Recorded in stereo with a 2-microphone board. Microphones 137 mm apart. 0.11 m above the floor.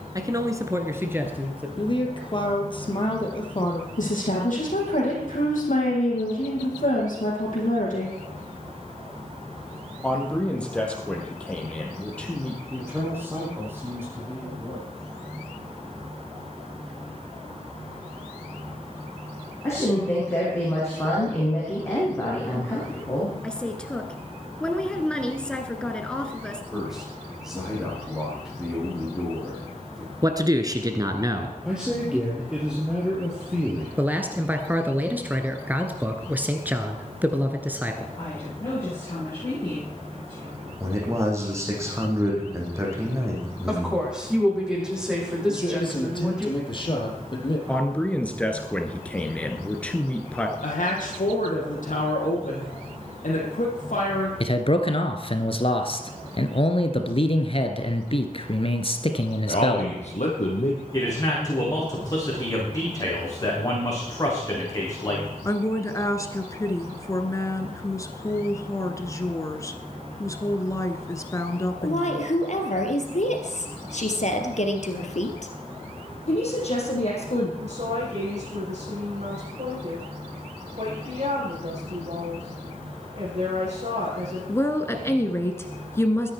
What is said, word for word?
I can only support your suggestions. Julia Cloud smiled at the thought. This establishes my credit, proves my ability, and confirms my popularity. On Brian's desk when he came in, the two-week eternal cycle seems to be at work. I shouldn't think there'd be much fun in making anybody uncomfortable. I say took. When we had money, Cypher got it off of us. First, Psyduck locked the only door. What to do she did not know. I say again, it is a matter of feeling. The last and by far the latest writer of God's book was Saint John, the beloved disciple. I don't know just how much we need. When it was the six hundred thirty-ninth. Of course, you will begin to say for this gentleman what you... to make a shot, admit. On Brian's desk when he came in were two meat pies. A hatch forward of the tower opened, and a quick fire... It had broken off and was lost. And only the bleeding head and beak remained sticking in his belly. It is not to a multiplicity of details that one must trust in a case like... I'm going to ask your pity for a man whose whole heart is yours, whose whole life is bound up in... Why, whoever is this? She said, getting to her feet. Can you suggest the expert? So I gazed where the swinging mouse pointed, quite beyond the dusty walls. And there I saw it as it... Well, at any rate, you must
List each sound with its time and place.
0.1 s a man speaking: 25° right (ahead or behind), 1.4 m; by 1.7 s 10° right (ahead or behind), 2.5 m
1.8 s a woman speaking: 35° left (ahead or behind), 2.5 m
4.0 s a woman speaking: 65° left (ahead or behind), 4.5 m
10.0 s a man speaking: 10° left (ahead or behind), 3.5 m
12.7 s a man speaking: 15° right (ahead or behind), 5.5 m
19.6 s a woman speaking: 20° left (ahead or behind), 6 m
23.4 s a woman speaking: 5° left (ahead or behind), 1.7 m
26.7 s a man speaking: 5° right (ahead or behind), 6 m
30.2 s a man speaking: 25° right (ahead or behind), 1.3 m
31.6 s a man speaking: 5° right (ahead or behind), 3 m
34.0 s a man speaking: 15° right (ahead or behind), 1.3 m
38.2 s a woman speaking: 20° left (ahead or behind), 9 m
40.8 s a man speaking: 20° right (ahead or behind), 5 m
43.7 s a woman speaking: 5° right (ahead or behind), 5.5 m
45.5 s a man speaking: 35° left (ahead or behind), 3 m
47.7 s a man speaking: 10° left (ahead or behind), 1.7 m
50.6 s a woman speaking: 65° left (ahead or behind), 4 m
54.4 s a man speaking: 40° left (ahead or behind), 1.4 m
59.5 s a man speaking: 55° left (ahead or behind), 4 m
60.9 s a man speaking: 25° left (ahead or behind), 7 m
65.5 s a woman speaking: 25° left (ahead or behind), 1.2 m
71.8 s a woman speaking: 55° left (ahead or behind), 2.5 m
76.3 s a woman speaking: 50° left (ahead or behind), 4.5 m
77.6 s a woman speaking: 55° right (ahead or behind), 6.5 m
84.5 s a woman speaking: 20° left (ahead or behind), 1.2 m